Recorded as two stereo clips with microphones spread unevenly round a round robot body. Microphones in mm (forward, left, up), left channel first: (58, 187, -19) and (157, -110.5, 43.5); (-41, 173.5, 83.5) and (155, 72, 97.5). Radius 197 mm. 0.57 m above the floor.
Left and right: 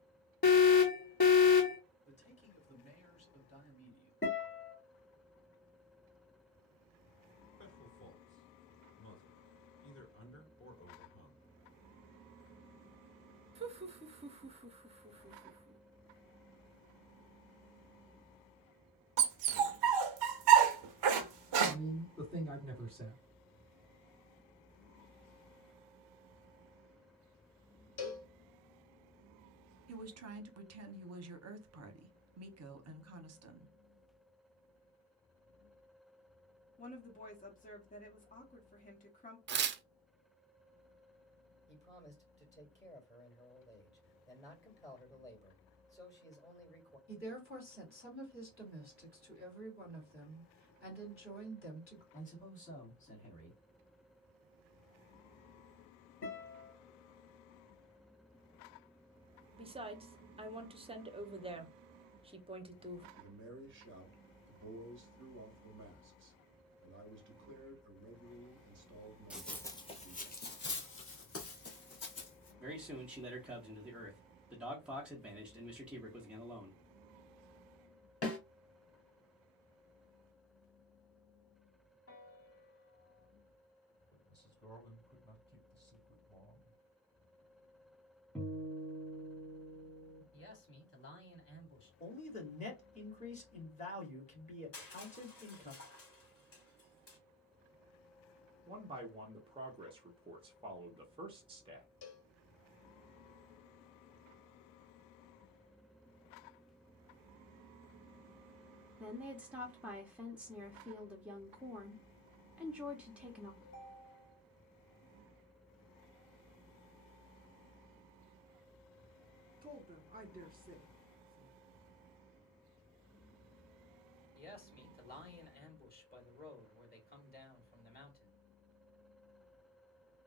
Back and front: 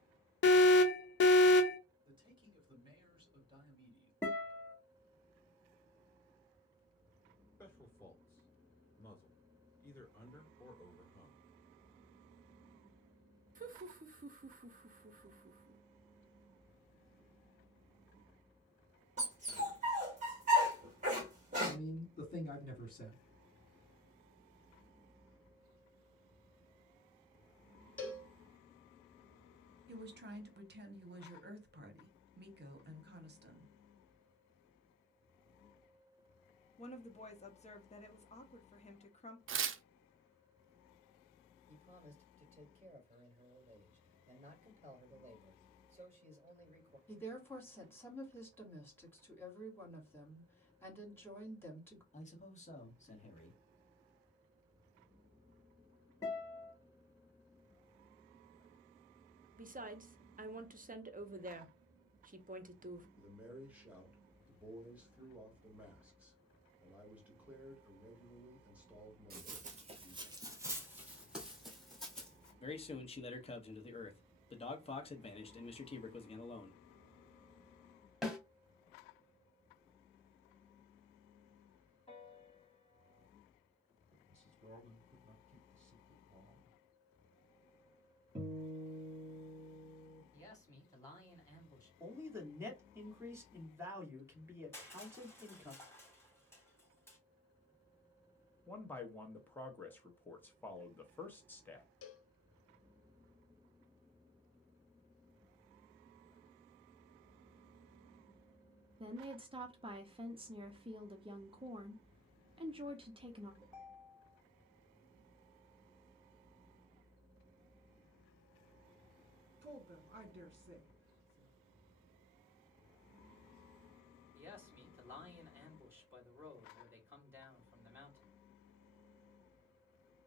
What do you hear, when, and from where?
0.4 s an alarm: 160° left, 0.8 m
2.0 s a man speaking: 45° left, 2 m
4.2 s a guitar: 80° left, 1.4 m
7.6 s a man speaking: 75° left, 2.5 m
13.6 s laughter: 5° left, 0.7 m
19.2 s a dog barking: 95° right, 0.6 m
21.6 s a man speaking: 175° right, 1.8 m
28.0 s a cowbell: 70° left, 1.7 m
29.9 s a woman speaking: 40° right, 0.8 m
36.8 s a woman speaking: 125° left, 0.9 m
39.5 s tearing paper: 10° right, 0.5 m
41.7 s a man speaking: 35° left, 2.5 m
47.1 s a woman speaking: 75° left, 2 m
52.1 s a man speaking: 135° left, 1.5 m
56.2 s a guitar: 80° left, 1.8 m
59.6 s a woman speaking: 5° left, 0.8 m
63.2 s a man speaking: 110° right, 1.1 m
69.3 s running footsteps: 5° left, 0.8 m; by 72.5 s 65° left, 2 m
72.6 s a man speaking: 175° right, 0.7 m
78.2 s a snare drum: 60° left, 1.6 m
82.1 s a piano: 95° left, 1.6 m
84.1 s a man speaking: 35° left, 2.5 m
88.3 s a guitar: 30° left, 1.6 m
90.3 s a man speaking: 85° left, 1.8 m
92.0 s a man speaking: 50° left, 2 m
94.7 s crushing: 75° left, 2.0 m
98.7 s a man speaking: 150° right, 0.7 m
102.0 s a cowbell: 130° left, 0.6 m
109.0 s a woman speaking: 30° left, 0.7 m
113.6 s a ringtone: 60° left, 2 m
119.6 s a woman speaking: 10° left, 1.3 m
124.3 s a man speaking: 55° left, 2 m